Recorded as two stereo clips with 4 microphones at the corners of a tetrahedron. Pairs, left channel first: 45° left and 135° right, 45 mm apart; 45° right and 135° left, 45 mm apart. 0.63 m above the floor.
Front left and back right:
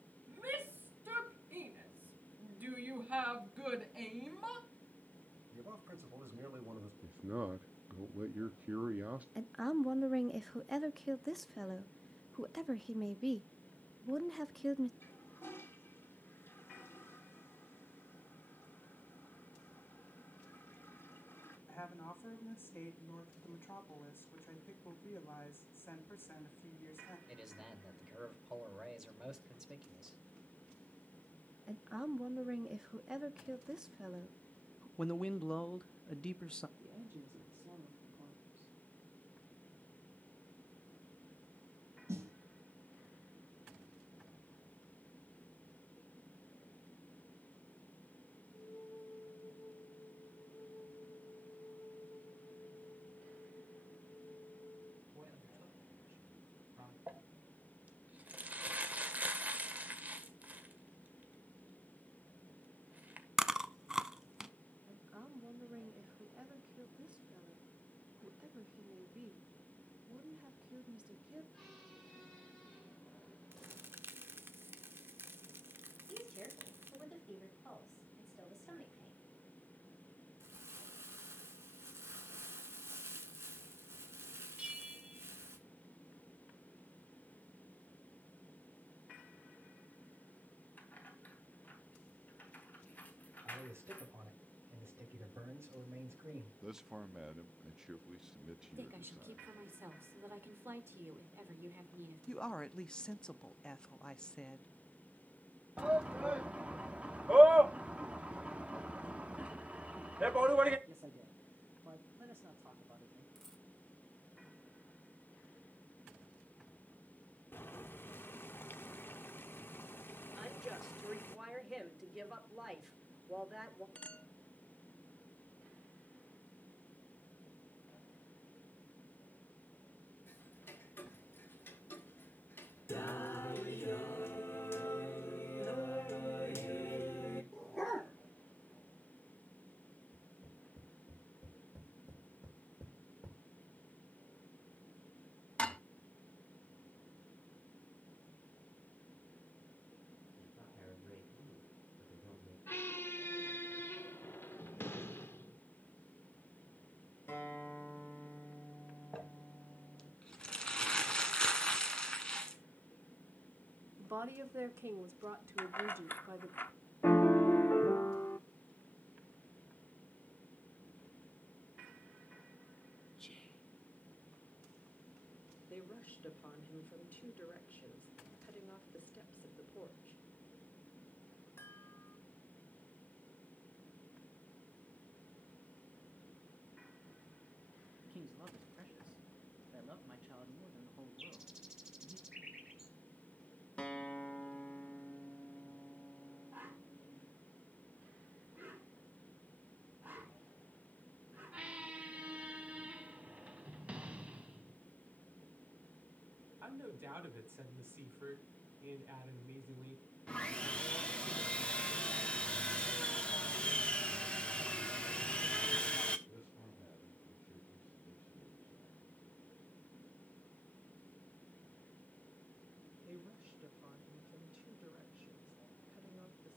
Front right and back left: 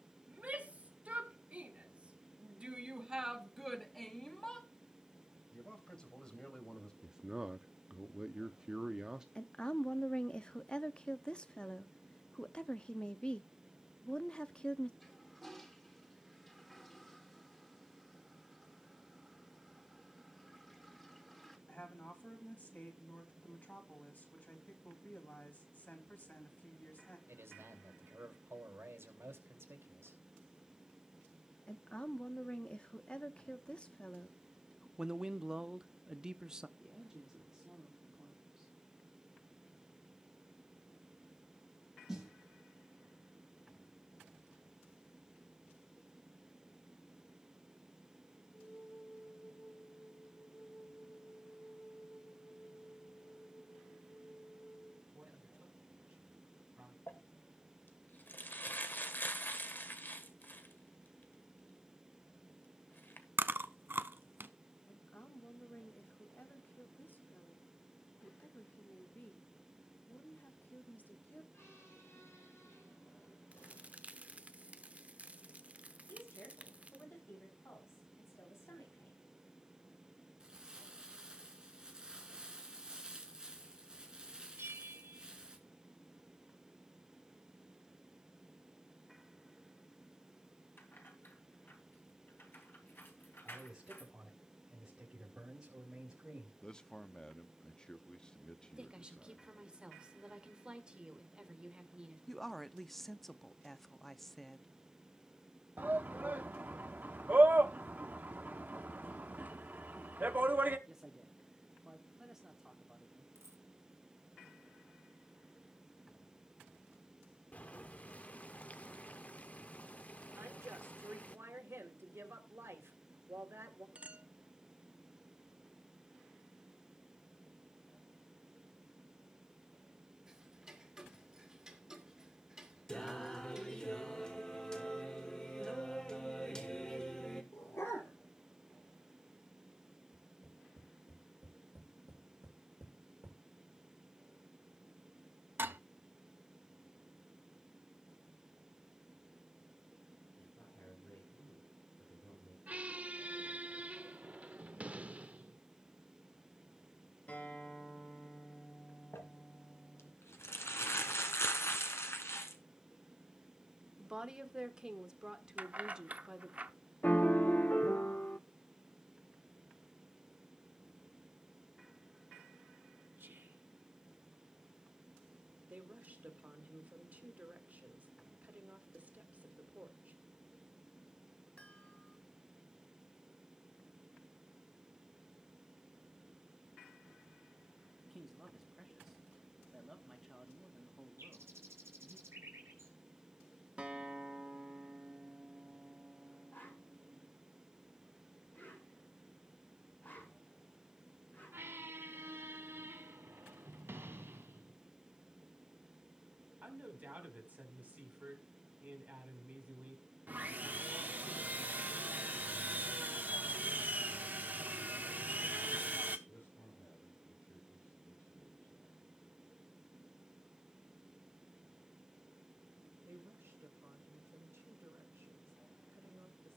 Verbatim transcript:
Mister Penis, do you have good aim? The above principle is merely one of those... It's not. Don't let your curiosity... And I'm wondering if whoever killed this fellow, whoever he may be, wouldn't have killed me... I have an offer of an estate north of the metropolis, which I think will realize cent for cent a few years hence. It is then that the curved polar rays are most conspicuous. And I'm wondering if whoever killed this fellow... When the wind lulled, a deeper sigh... The edges of the slope and corners. A stick upon it, and the stick either burns or remains green. Thus far, madam, I cheerfully submit to you. Stick I shall keep for myself, so that I can fly to you if ever you have need of me. You are at least sensible, Ethel, I said. Oh! Hey, Bodhi, what do you get? Yes, I did. But let us not talk about it then. Unjust to require him to give up life. Well, that one... The body of their king was brought to a regent by the... They rushed upon him from two directions, cutting off the steps of the porch. King's love is precious. I love my child more than the whole world. I've no doubt of it, said Miss Seaford, and added amazingly, they rushed upon him from two directions, cutting off the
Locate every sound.
0.3 s a shout: 170° right, 2 m; by 4.7 s 5° right, 0.8 m
5.5 s a man speaking: 115° right, 3 m
7.0 s a man speaking: 160° right, 0.7 m
9.3 s a woman speaking: 35° right, 0.6 m
15.0 s a toilet flushing: 40° left, 2 m
21.7 s a woman speaking: 5° left, 3 m
27.3 s a man speaking: 150° left, 2.5 m
31.7 s a woman speaking: 75° right, 1.0 m
35.0 s a man speaking: 80° left, 0.7 m
36.8 s a woman speaking: 150° right, 1.9 m
42.1 s a snare drum: 145° right, 4.5 m
48.5 s a flute: 10° right, 4.5 m
55.1 s a man speaking: 170° right, 5 m
57.1 s crumpling: 85° right, 1.6 m
63.4 s chewing: 150° left, 0.8 m
64.9 s a woman speaking: 80° right, 1.5 m
71.5 s a squeak: 35° right, 9.5 m
73.5 s a crack: 170° right, 0.9 m
76.1 s a woman speaking: 35° right, 7.5 m
80.4 s crumpling: 155° right, 2.5 m
84.6 s a bell: 160° left, 1.4 m
90.8 s keys jangling: 10° right, 3 m
93.4 s a man speaking: 145° right, 5.5 m
96.6 s a man speaking: 75° right, 0.6 m
98.8 s a woman speaking: 155° right, 2 m
102.3 s a woman speaking: 25° left, 0.5 m
105.8 s a shout: 165° left, 0.9 m
110.9 s a man speaking: 145° right, 1.0 m
113.3 s a dropped coin: 130° left, 3 m
117.5 s boiling: 10° left, 0.9 m
120.4 s a woman speaking: 145° left, 3 m
124.0 s a clink: 90° left, 0.7 m
130.3 s ticking: 60° left, 2.0 m
132.9 s singing: 25° left, 2.0 m
137.5 s a dog barking: 40° right, 7 m
140.1 s tapping: 165° left, 5.5 m
145.6 s dishes clattering: 105° left, 0.8 m
150.4 s a man speaking: 10° right, 8.5 m
152.7 s a squeak: 80° left, 0.6 m
157.3 s a guitar: 10° left, 4.5 m
159.1 s crumpling: 25° right, 1.8 m
164.0 s a woman speaking: 150° right, 1.4 m
165.6 s keys jangling: 80° left, 0.6 m
167.0 s a piano: 5° left, 0.5 m
173.2 s whispering: 120° left, 1.2 m
175.7 s a woman speaking: 90° left, 2 m
181.6 s a chime: 15° left, 3.5 m
188.1 s a man speaking: 140° right, 1.1 m
191.2 s a bird: 150° left, 6 m
193.8 s a guitar: 90° left, 1.1 m
196.5 s a whoosh: 90° right, 4.5 m
201.5 s a squeak: 160° left, 1.4 m
206.6 s a man speaking: 170° right, 4.5 m
210.3 s sawing: 100° left, 1.4 m
216.3 s a man speaking: 10° right, 9 m
223.1 s a woman speaking: 165° left, 5 m